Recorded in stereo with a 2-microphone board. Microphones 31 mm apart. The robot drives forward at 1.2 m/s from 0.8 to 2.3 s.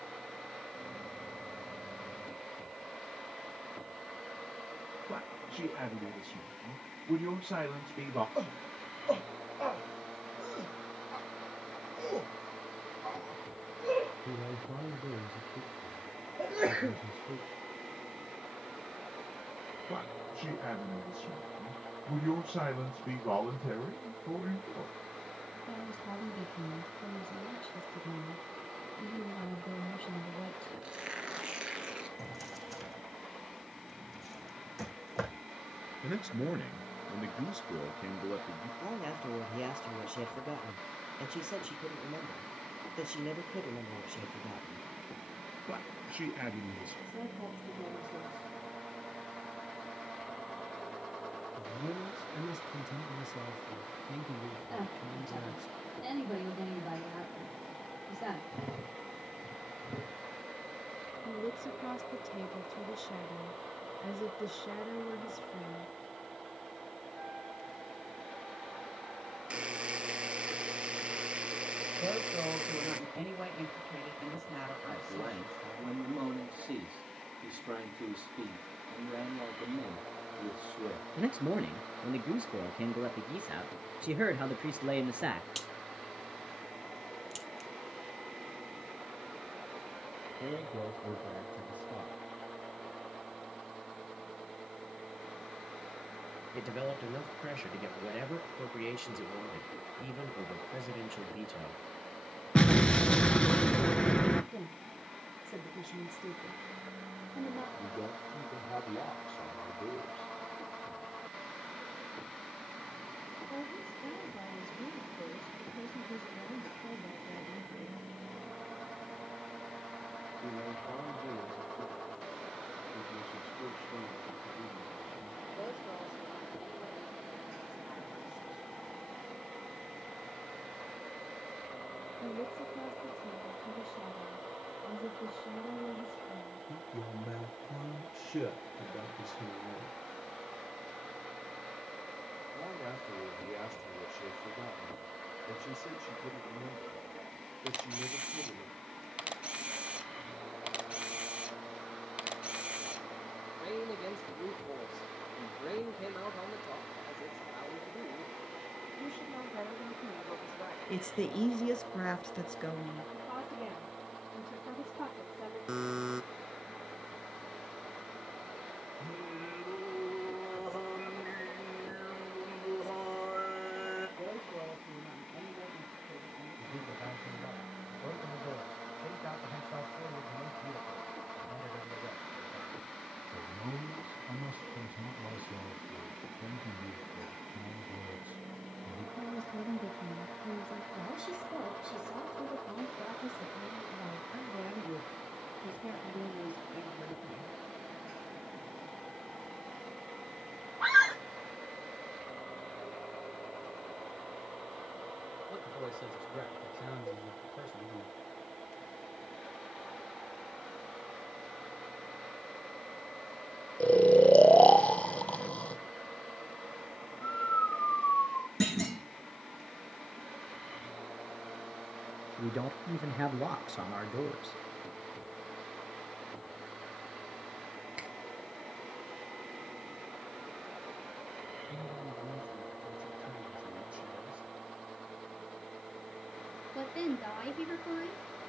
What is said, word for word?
What? She aggravates you. Would your silence be vox? Oh, oh, oh, oh, oh. What? She aggravates you. Would your silence be voluntary or enforced? I was validating you from his age testimony. You have the emotional weight. The next morning, when the goose girl came to let the goose... Long afterward, he asked her what she had forgotten, and she said she couldn't remember, that she never could remember what she had forgotten. But she agonies. I must content myself with thanking you for oh, kind acts. Anybody will get you by after. Besides. He looks across the table to the shadow, as if the shadow were his friend. Those girls who were not in any way implicated in this matter are At length, when the moaning ceased, he sprang to his feet and ran like a mink with swift. The next morning, when the goose girl came to let the geese out, she heard how the priest lay in the sack. Four girls were dragged to the spot. It developed enough pressure to get whatever appropriations it wanted, even over presidential veto. Then, said the fisherman stiffly, and the mouth. We don't even have locks on our doors. Well, his alibi is good, of course, because he was around the club all that evening. We ran five days of fishing. It was his first time after leaving us. Those girls who were not in any way implicated in this matter are dismissed from class. He looks across the table to the shadow, as if the shadow were his friend. Keep your mouth plumb shut about this here war. Long afterward, he asked her what she had forgotten, and she said she couldn't remember, that she never could remember. Strain against brute force, and brain came out on the top, as it's bound to do. Who should know better than he what was right? It's the easiest graft that's going. He paused again, and took from his pocket several... Those girls who were not in any way implicated in this matter... He did the bouncing lock, broke in the doors, chased after himself forty of the most beautiful, and handed over the rest to his army. For the moment, I must content myself with thanking you for kind words. I was holding the cane closely. While she spoke, she saw through the blank darkness a glimmer of light. I'm glad of it, because Captain Boone is everything. What the boy says is correct. It sounds as if the person who... We don't even have locks on our doors. Indian greenfruit tortured courage, you, she does. What then, die? He replied.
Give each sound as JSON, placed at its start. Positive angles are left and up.
{"t": 5.1, "sound": "a man speaking", "side_deg": -30, "distance_m": 7.0}
{"t": 8.3, "sound": "a shout", "side_deg": -25, "distance_m": 8.0}
{"t": 14.2, "sound": "a man speaking", "side_deg": -40, "distance_m": 2.0}
{"t": 16.4, "sound": "a sneeze", "side_deg": -35, "distance_m": 1.4}
{"t": 19.9, "sound": "a man speaking", "side_deg": -30, "distance_m": 5.0}
{"t": 25.7, "sound": "a woman speaking", "side_deg": 30, "distance_m": 4.0}
{"t": 30.8, "sound": "tearing paper", "side_deg": -30, "distance_m": 1.8}
{"t": 32.2, "sound": "a drawer", "side_deg": -5, "distance_m": 4.0}
{"t": 36.0, "sound": "a man speaking", "side_deg": -25, "distance_m": 1.4}
{"t": 38.8, "sound": "a man speaking", "side_deg": -30, "distance_m": 2.0}
{"t": 45.7, "sound": "a man speaking", "side_deg": -45, "distance_m": 1.7}
{"t": 47.0, "sound": "a woman speaking", "side_deg": -35, "distance_m": 2.5}
{"t": 51.6, "sound": "a man speaking", "side_deg": -20, "distance_m": 1.2}
{"t": 54.7, "sound": "a woman speaking", "side_deg": -10, "distance_m": 5.0}
{"t": 58.5, "sound": "a crack", "side_deg": -35, "distance_m": 1.8}
{"t": 61.2, "sound": "a woman speaking", "side_deg": 0, "distance_m": 1.1}
{"t": 67.1, "sound": "a trumpet", "side_deg": -30, "distance_m": 5.0}
{"t": 69.5, "sound": "a buzzer", "side_deg": -40, "distance_m": 0.7}
{"t": 72.0, "sound": "a woman speaking", "side_deg": -5, "distance_m": 5.5}
{"t": 74.9, "sound": "a man speaking", "side_deg": -40, "distance_m": 5.0}
{"t": 81.2, "sound": "a man speaking", "side_deg": -40, "distance_m": 1.5}
{"t": 85.5, "sound": "a crack", "side_deg": 0, "distance_m": 1.5}
{"t": 90.4, "sound": "a man speaking", "side_deg": -40, "distance_m": 2.0}
{"t": 96.5, "sound": "a man speaking", "side_deg": -15, "distance_m": 2.5}
{"t": 102.5, "sound": "an explosion", "side_deg": 30, "distance_m": 1.0}
{"t": 104.5, "sound": "a woman speaking", "side_deg": -5, "distance_m": 3.5}
{"t": 107.8, "sound": "a man speaking", "side_deg": 25, "distance_m": 3.0}
{"t": 113.5, "sound": "a woman speaking", "side_deg": 25, "distance_m": 2.0}
{"t": 120.4, "sound": "a man speaking", "side_deg": -25, "distance_m": 7.5}
{"t": 125.6, "sound": "a woman speaking", "side_deg": -20, "distance_m": 5.0}
{"t": 132.2, "sound": "a woman speaking", "side_deg": -10, "distance_m": 3.0}
{"t": 136.7, "sound": "a man speaking", "side_deg": -10, "distance_m": 4.5}
{"t": 142.5, "sound": "a man speaking", "side_deg": -15, "distance_m": 6.5}
{"t": 147.7, "sound": "a camera shutter", "side_deg": -40, "distance_m": 0.9}
{"t": 153.6, "sound": "a man speaking", "side_deg": 5, "distance_m": 4.0}
{"t": 159.0, "sound": "a woman speaking", "side_deg": -30, "distance_m": 8.0}
{"t": 160.9, "sound": "a woman speaking", "side_deg": 25, "distance_m": 1.5}
{"t": 163.1, "sound": "a woman speaking", "side_deg": -20, "distance_m": 6.5}
{"t": 165.7, "sound": "a buzzer", "side_deg": -25, "distance_m": 0.6}
{"t": 169.0, "sound": "singing", "side_deg": -5, "distance_m": 1.1}
{"t": 174.2, "sound": "a woman speaking", "side_deg": -45, "distance_m": 2.5}
{"t": 176.6, "sound": "a man speaking", "side_deg": -10, "distance_m": 7.0}
{"t": 183.3, "sound": "a man speaking", "side_deg": -55, "distance_m": 3.5}
{"t": 189.2, "sound": "a woman speaking", "side_deg": 25, "distance_m": 1.3}
{"t": 190.9, "sound": "a woman speaking", "side_deg": -30, "distance_m": 4.5}
{"t": 194.3, "sound": "a woman speaking", "side_deg": -50, "distance_m": 2.5}
{"t": 200.8, "sound": "a scream", "side_deg": -20, "distance_m": 5.0}
{"t": 205.5, "sound": "a man speaking", "side_deg": -30, "distance_m": 4.0}
{"t": 207.1, "sound": "a cowbell", "side_deg": -10, "distance_m": 7.0}
{"t": 213.8, "sound": "snoring", "side_deg": 50, "distance_m": 0.7}
{"t": 218.6, "sound": "a clunk", "side_deg": 5, "distance_m": 4.0}
{"t": 222.4, "sound": "a man speaking", "side_deg": -15, "distance_m": 1.4}
{"t": 228.0, "sound": "a finger snap", "side_deg": -45, "distance_m": 1.3}
{"t": 231.7, "sound": "a man speaking", "side_deg": -35, "distance_m": 5.0}
{"t": 236.8, "sound": "a woman speaking", "side_deg": 25, "distance_m": 2.5}